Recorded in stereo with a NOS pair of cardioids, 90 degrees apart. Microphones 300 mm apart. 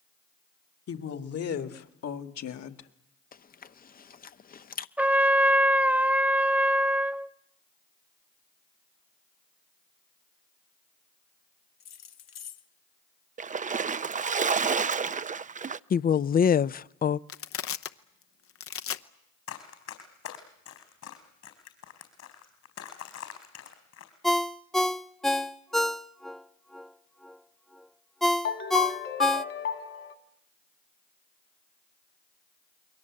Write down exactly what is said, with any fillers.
He will live, O Jed. He will live, O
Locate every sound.
0.9 s a woman speaking: 55° left, 2.5 m; by 2.9 s 80° left, 1.8 m
3.3 s chewing: 30° left, 0.8 m
5.0 s a trumpet: 5° right, 0.5 m
11.8 s keys jangling: 65° left, 1.4 m
13.4 s a splash: 30° right, 0.5 m
15.9 s a woman speaking: 30° left, 0.6 m
17.3 s crushing: 55° left, 1.0 m
19.5 s running footsteps: 70° left, 4.5 m
24.2 s a ringtone: straight ahead, 0.5 m
28.4 s a ringtone: 50° left, 2.5 m